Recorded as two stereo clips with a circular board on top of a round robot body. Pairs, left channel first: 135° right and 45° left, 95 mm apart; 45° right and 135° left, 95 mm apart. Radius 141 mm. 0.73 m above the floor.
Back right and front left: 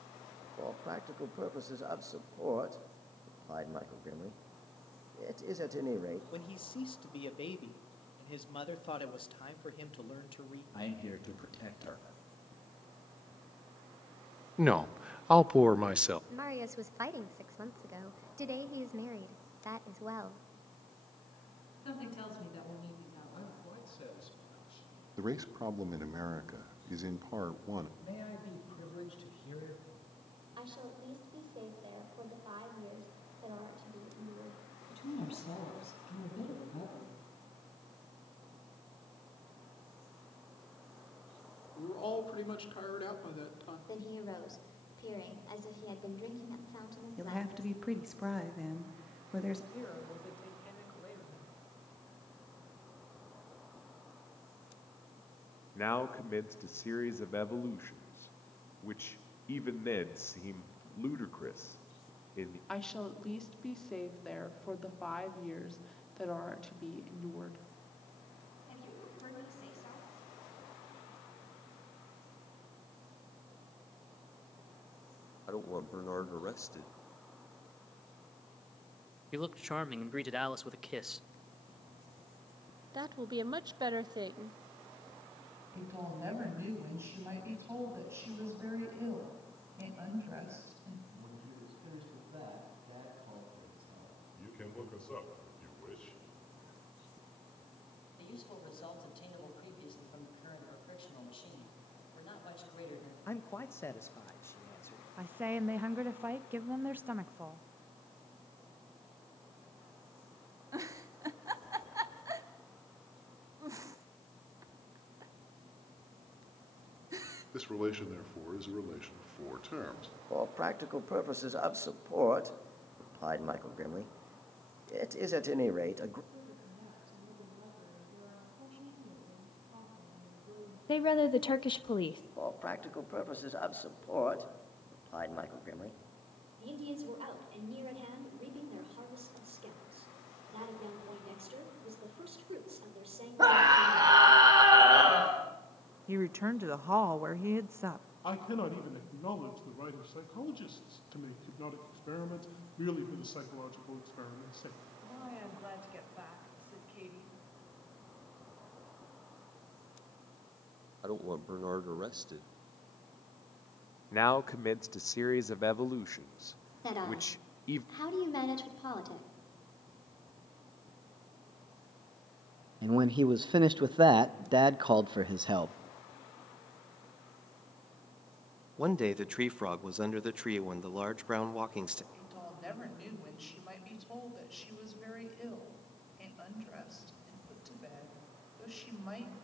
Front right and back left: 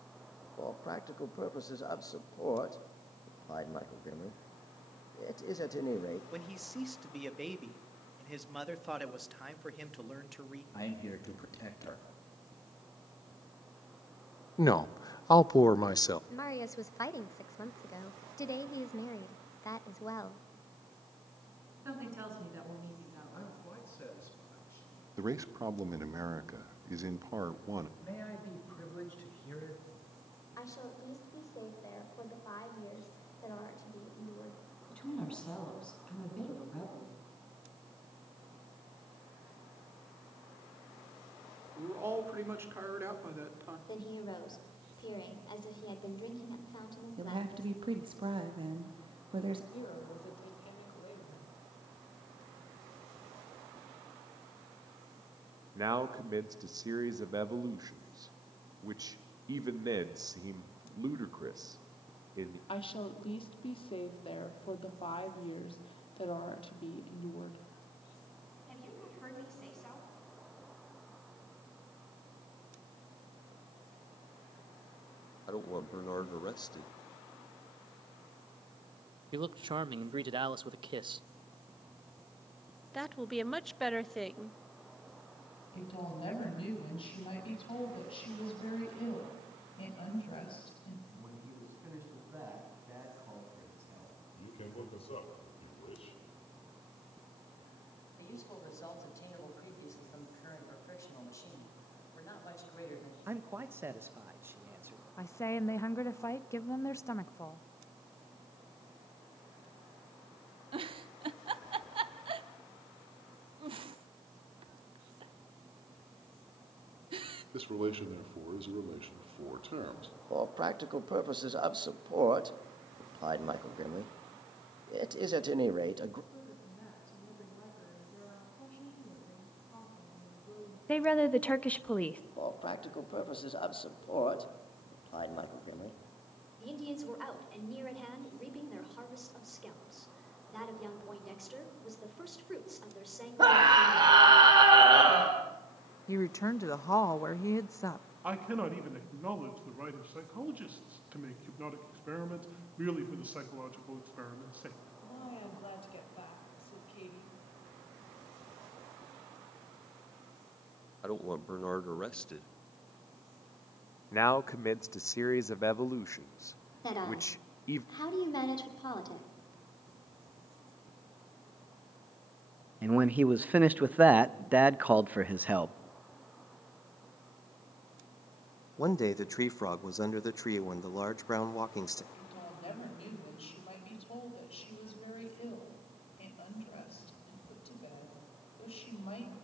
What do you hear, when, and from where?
0.6 s a man speaking: straight ahead, 1.0 m
6.3 s a man speaking: 135° right, 1.5 m
10.7 s a man speaking: 95° right, 1.7 m
14.6 s a man speaking: 30° right, 0.6 m
16.3 s a woman speaking: 5° right, 1.2 m
21.9 s a woman speaking: 160° right, 8 m
23.3 s a man speaking: 115° right, 9 m
25.2 s a man speaking: 90° left, 1.1 m
28.0 s a man speaking: 120° right, 9.5 m
30.6 s a woman speaking: 10° left, 4 m
34.9 s a woman speaking: 125° right, 7.5 m
41.8 s a man speaking: 160° right, 2.5 m
43.9 s a woman speaking: 85° right, 3 m
47.2 s a woman speaking: 130° left, 1.8 m
49.7 s a woman speaking: 60° right, 4 m
55.8 s a man speaking: 165° left, 1.1 m
62.7 s a woman speaking: 50° right, 2.5 m
68.7 s a woman speaking: 130° right, 8.5 m
75.5 s a man speaking: 80° right, 1.1 m
79.3 s a man speaking: 130° left, 0.7 m
82.9 s a woman speaking: 40° left, 0.6 m
85.7 s a woman speaking: 15° right, 6 m
91.1 s a man speaking: 70° left, 6 m
94.3 s a man speaking: 55° right, 3.5 m
98.2 s a man speaking: 105° right, 6 m
103.3 s a man speaking: straight behind, 1.1 m
105.2 s a woman speaking: 10° right, 0.8 m
110.7 s a giggle: 105° left, 0.6 m
117.5 s a man speaking: 130° left, 1.8 m
120.3 s a man speaking: 105° left, 1.1 m
126.3 s a woman speaking: 30° left, 8 m
130.9 s a woman speaking: 120° right, 0.8 m
132.4 s a man speaking: 65° right, 1.6 m
136.6 s a woman speaking: 45° left, 3 m
143.4 s a scream: 95° left, 4 m
146.1 s a woman speaking: 5° right, 0.7 m
148.2 s a man speaking: 155° right, 2 m
155.0 s a woman speaking: 30° right, 4.5 m
161.0 s a man speaking: 30° left, 0.8 m
164.1 s a man speaking: 95° right, 0.5 m
166.8 s a woman speaking: 90° right, 2.5 m
172.8 s a man speaking: 65° left, 0.6 m
178.8 s a man speaking: 30° right, 0.8 m
182.1 s a woman speaking: 45° right, 5 m